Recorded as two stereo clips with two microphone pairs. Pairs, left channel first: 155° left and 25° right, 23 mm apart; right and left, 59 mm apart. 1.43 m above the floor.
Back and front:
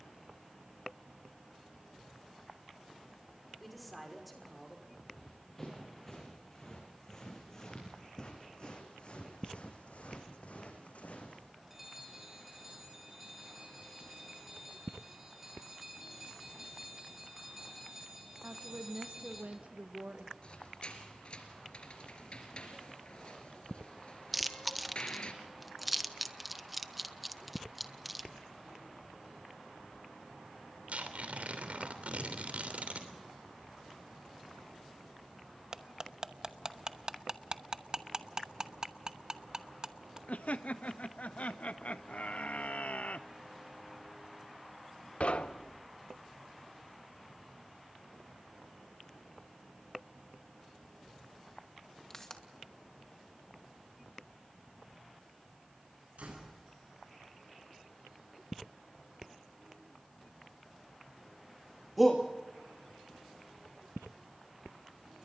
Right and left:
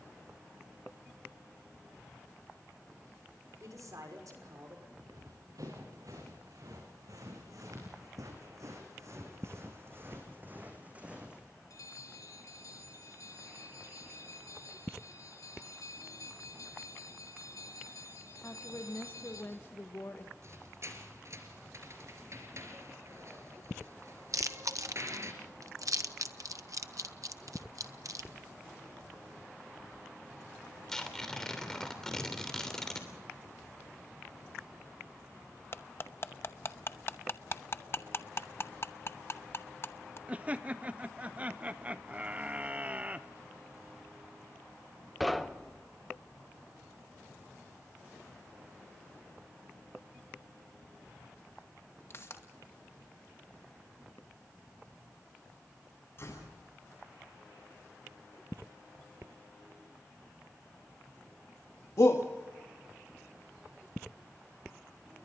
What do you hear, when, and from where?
3.6 s a woman speaking: 65° left, 5.5 m
5.0 s running footsteps: 70° left, 7.5 m; by 11.5 s 160° left, 4.5 m
11.7 s a bell: 105° right, 4 m
18.4 s a woman speaking: 40° right, 2.0 m
20.4 s a squeak: 120° left, 3.5 m
24.3 s chewing: 65° left, 1.0 m
30.9 s tearing paper: 10° right, 3 m
35.7 s cutlery clinking: 75° right, 0.8 m
40.3 s laughter: 155° left, 0.6 m
45.2 s knocking: straight behind, 0.9 m
52.1 s a pop: 135° right, 2 m
56.2 s a door slam: 45° right, 9 m
62.0 s a shout: 115° right, 1.9 m